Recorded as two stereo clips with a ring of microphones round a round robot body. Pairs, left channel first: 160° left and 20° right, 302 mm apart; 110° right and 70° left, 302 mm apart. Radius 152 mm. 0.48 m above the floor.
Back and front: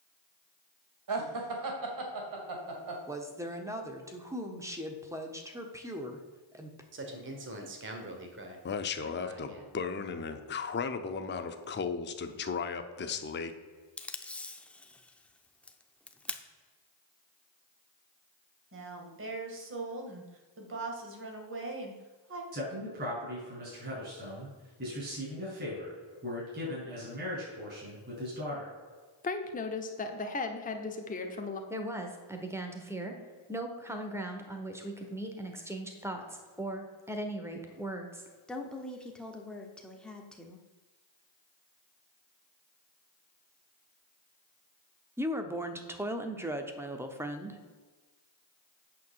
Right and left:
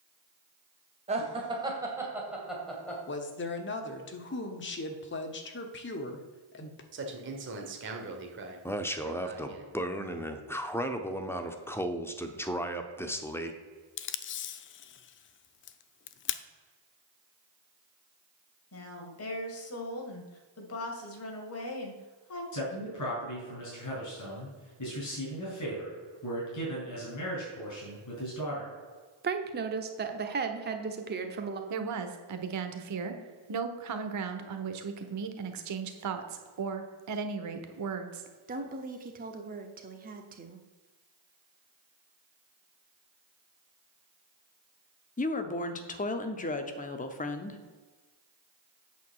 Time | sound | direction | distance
1.1 | laughter | straight ahead | 2.5 m
3.1 | a woman speaking | 95° right | 1.2 m
6.9 | a man speaking | 20° left | 1.7 m
8.7 | a man speaking | 170° left | 0.8 m
14.0 | tape being pulled | 120° right | 0.5 m
18.7 | a woman speaking | 70° right | 2 m
22.5 | a man speaking | 80° right | 5 m
29.2 | a woman speaking | 105° left | 1.2 m
31.7 | a woman speaking | 60° left | 1.2 m
38.5 | a woman speaking | 75° left | 1.2 m
45.2 | a woman speaking | 95° right | 0.8 m